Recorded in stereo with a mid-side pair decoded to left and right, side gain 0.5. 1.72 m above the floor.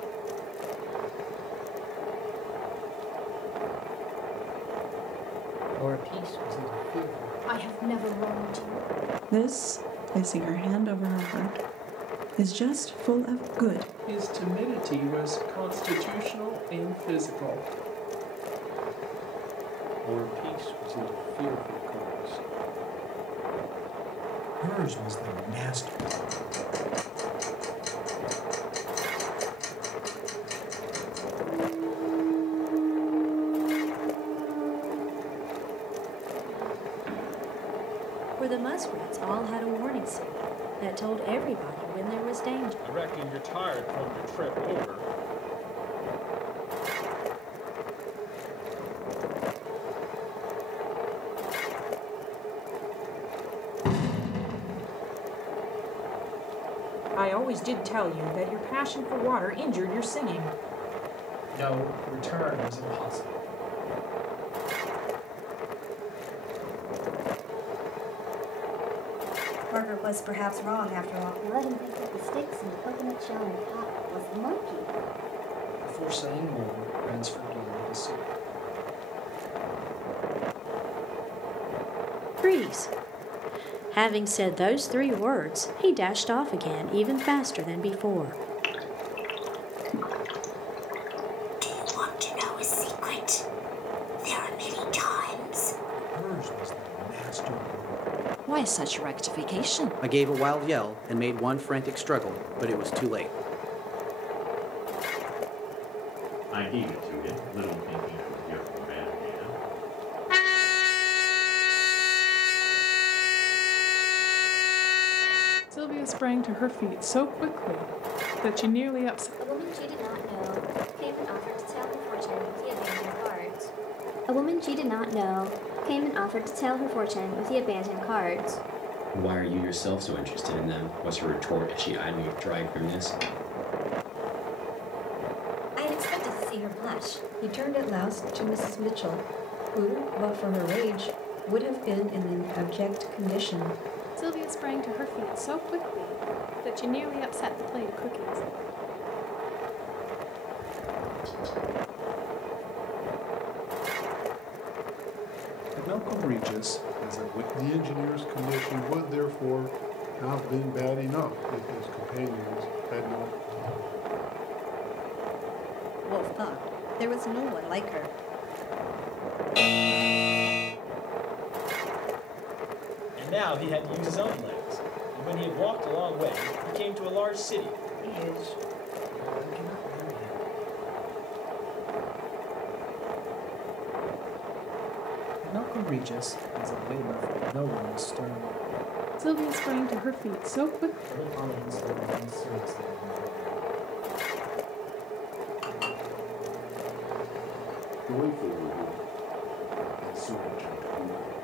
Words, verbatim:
Or peace wasn't a fear. I have never wronged you. This, placing her hand over her heart, is just full of good. His timidity was constitutional and physical. Or peace wasn't a fearful cause. Hers was the nasty one. For the muskrats all had a warning signal that told everybody when there was danger. I reckon you're tired from your trip over. I always did tell you that your passion for water injured your singing. No, return was impossible. Margaret was perhaps wrong after all. Let him pick up the sticks and the coconut shell in the pot was the monkey. Before saying more, Ransford gave the soup. Freeze! Having said those three words, he dashed off again, even faster than before. Do you want to know a secret? There are many times. Hers was the master. Why such rectification? I gave a wild yell and made one frantic struggle, but it was too late. I gave it to you, little thinking it would give from a bad hand. Sylvia sprang to her feet so quickly that she nearly upset. A woman she did not know came and offered to tell her fortune with the abandoned cards. A woman she did not know came and offered to tell her fortune with the abandoned cards. Why are you yourself so interested in them? Was her retort as she eyed me with dry grimness. I had expected to see her blush. He turned at last to Missus Mitchell, who, but for her rage, would have been in an abject condition. Sylvia sprang to her feet so quickly that she nearly upset the plate of cookies. At Malcolm Regis, as a witness, the engineer's condition would therefore have been bad enough if his companions had not. Wolf thought there was no one like her. And now he had to use his own legs. And when he had walked a long way, he came to a large city. He is. I cannot marry him. At Malcolm Regis, as a waiter, no one was stirring. Sylvia sprang to her feet so quickly. The audience stood seriously. The way forward, and so much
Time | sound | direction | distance
5.8 | a man speaking | 45° left | 1.0 m
7.5 | a woman speaking | 65° left | 1.6 m
9.3 | a woman speaking | 60° right | 0.7 m
14.1 | a woman speaking | 45° right | 1.2 m
20.0 | a man speaking | 60° right | 0.9 m
24.6 | a man speaking | 55° right | 1.3 m
26.0 | ticking | 70° left | 2.5 m
31.4 | a clunk | 60° right | 0.7 m
38.4 | a woman speaking | 45° right | 1.0 m
42.8 | a man speaking | 25° left | 0.9 m
53.8 | an explosion | 65° left | 1.9 m
57.2 | a woman speaking | 25° left | 0.9 m
61.5 | a man speaking | 65° left | 1.7 m
69.7 | a woman speaking | 65° left | 1.8 m
71.4 | a woman speaking | 55° right | 0.9 m
75.8 | a man speaking | 60° left | 1.7 m
82.4 | a woman speaking | 5° right | 0.7 m
88.6 | a gasp | 70° left | 1.1 m
91.6 | whispering | 55° left | 1.8 m
96.1 | a man speaking | 50° left | 1.1 m
98.5 | a woman speaking | 25° right | 0.5 m
100.0 | a man speaking | 5° right | 0.7 m
106.5 | a man speaking | 70° left | 3 m
110.3 | a trumpet | 70° left | 0.5 m
115.7 | a woman speaking | 60° left | 0.6 m
119.4 | a woman speaking | 70° left | 1.5 m
124.3 | a woman speaking | 25° left | 0.8 m
129.1 | a man speaking | 65° left | 2.5 m
133.2 | a snare drum | 65° left | 2 m
135.8 | a woman speaking | 70° left | 2.0 m
137.4 | a woman speaking | 60° left | 1.5 m
144.2 | a woman speaking | 30° left | 0.8 m
150.6 | tapping | 35° left | 0.7 m
155.8 | a man speaking | 65° left | 1.0 m
157.5 | a man speaking | 50° left | 1.1 m
163.5 | a whoosh | 70° left | 2.5 m
166.1 | a woman speaking | 50° left | 0.7 m
169.6 | a buzzer | 65° left | 1.8 m
173.2 | a man speaking | 60° left | 1.4 m
178.0 | a man speaking | 70° left | 1.7 m
185.4 | a man speaking | 35° right | 1.0 m
189.2 | a woman speaking | 35° right | 0.6 m
191.1 | a man speaking | 65° left | 1.7 m
195.6 | dishes clattering | 70° left | 2.5 m
198.1 | a man speaking | 70° left | 1.2 m